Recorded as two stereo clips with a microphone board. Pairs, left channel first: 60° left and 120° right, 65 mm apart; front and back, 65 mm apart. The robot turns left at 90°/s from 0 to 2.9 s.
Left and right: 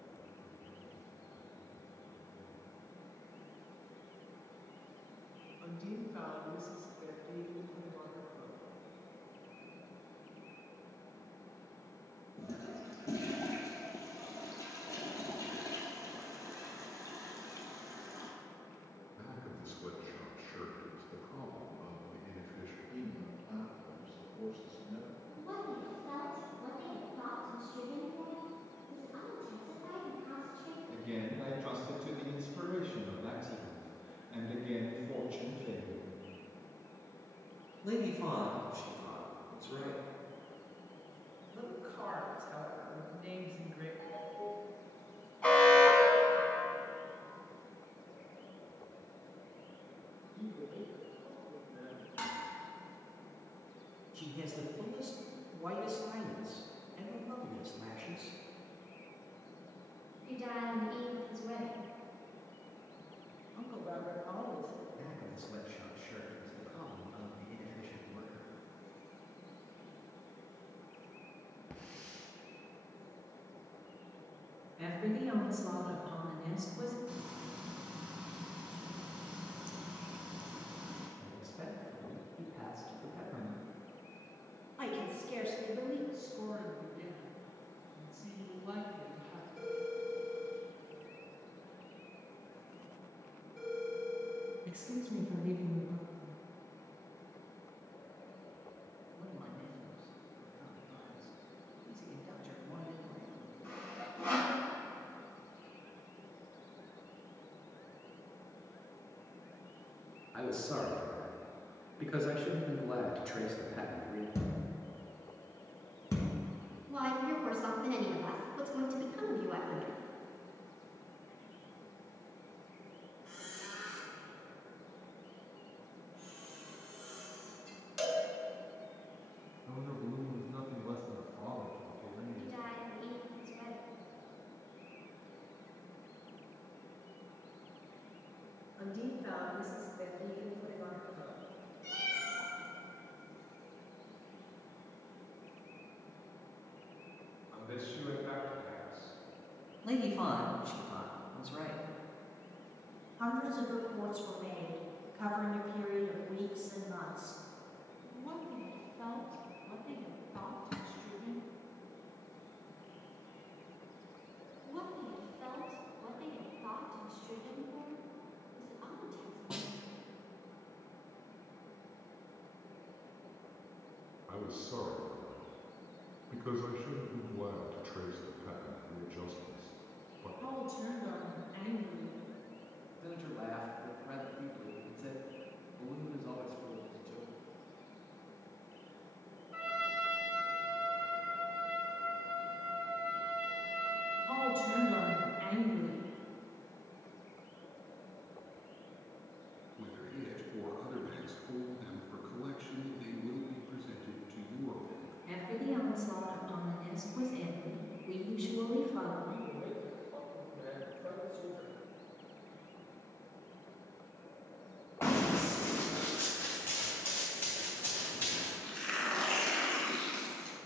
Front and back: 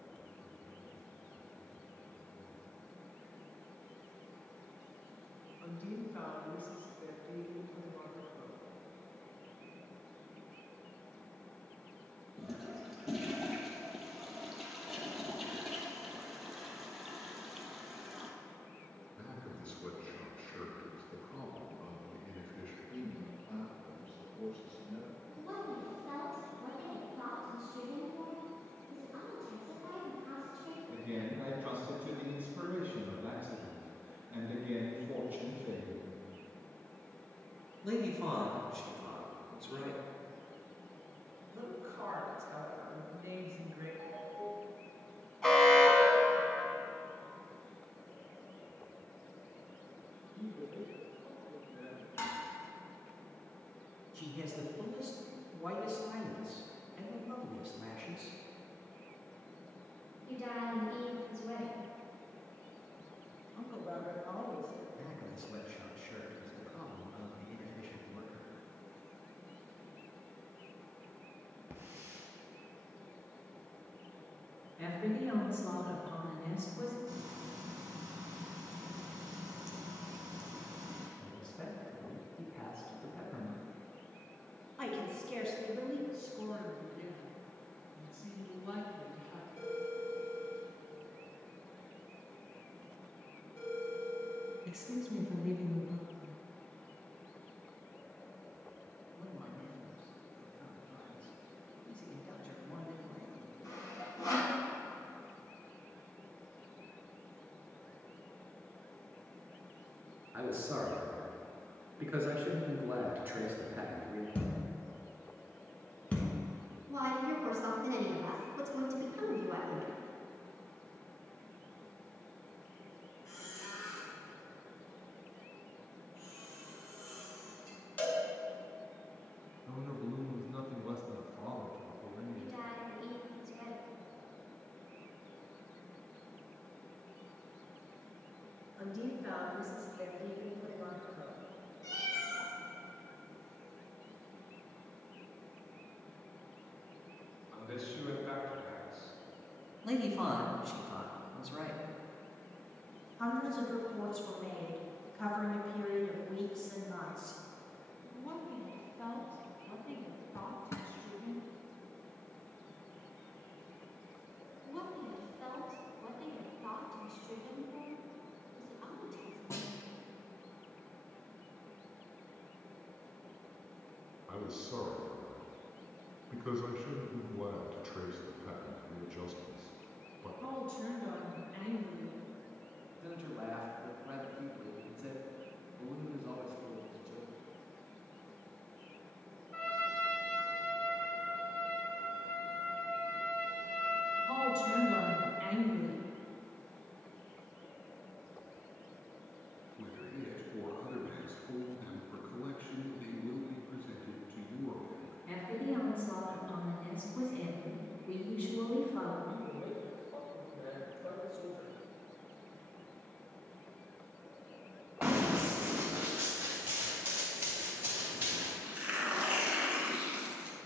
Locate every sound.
5.6 s a woman speaking: 20° left, 1.3 m
12.4 s a toilet flushing: 95° left, 0.8 m
19.1 s a man speaking: 60° left, 1.4 m
22.9 s a man speaking: 40° right, 2.0 m
25.3 s a woman speaking: 95° left, 1.9 m
30.9 s a man speaking: 175° right, 1.7 m
37.8 s a man speaking: 80° left, 2.0 m
41.5 s a woman speaking: 175° left, 1.5 m
44.0 s a ringtone: 35° left, 1.0 m
45.4 s an alarm: 65° left, 0.8 m
50.3 s a man speaking: 40° right, 2 m
52.2 s dishes clattering: 15° left, 1.1 m
54.1 s a man speaking: 60° right, 1.2 m
60.3 s a woman speaking: 30° right, 1.8 m
63.5 s a woman speaking: 45° left, 1.1 m
65.0 s a man speaking: 55° left, 1.1 m
71.7 s a hiss: 130° left, 0.9 m
74.8 s a woman speaking: 30° right, 1.7 m
77.1 s frying: 170° left, 1.6 m
81.2 s a man speaking: 50° right, 1.4 m
84.8 s a woman speaking: 60° left, 1.3 m
86.1 s a woman speaking: 50° right, 1.7 m
89.6 s a phone ringing: 35° right, 2 m
94.7 s a woman speaking: 105° right, 1.4 m
99.2 s a man speaking: 25° left, 1.2 m
103.6 s sawing: 5° left, 1.4 m
110.3 s a man speaking: 135° left, 1.4 m
114.3 s a thud: 60° left, 1.1 m
116.9 s a woman speaking: 175° left, 1.5 m
123.2 s a squeak: 10° right, 1.6 m
128.0 s a cowbell: 35° right, 1.1 m
129.7 s a man speaking: 110° right, 1.2 m
132.4 s a woman speaking: 100° left, 1.4 m
138.8 s a woman speaking: 105° left, 2 m
141.8 s a cat meowing: 20° left, 1.6 m
147.5 s a man speaking: 90° left, 1.6 m
149.8 s a man speaking: 85° left, 1.1 m
153.2 s a woman speaking: 60° right, 1.8 m
158.0 s a woman speaking: 15° left, 1.3 m
160.3 s a drawer: 5° right, 0.5 m
164.5 s a woman speaking: 70° right, 1.4 m
169.5 s a snare drum: 45° right, 0.9 m
174.3 s a man speaking: 120° right, 1.1 m
180.4 s a woman speaking: 70° left, 2 m
183.0 s a man speaking: 120° left, 1.4 m
189.5 s a trumpet: 50° right, 0.9 m
194.3 s a woman speaking: 125° right, 1.1 m
199.8 s a man speaking: 25° right, 1.2 m
205.3 s a woman speaking: 15° right, 1.6 m
209.2 s a man speaking: straight ahead, 2.5 m
215.0 s running footsteps: 115° left, 0.8 m; by 218.5 s 120° left, 3 m
218.6 s tearing paper: 125° left, 1.1 m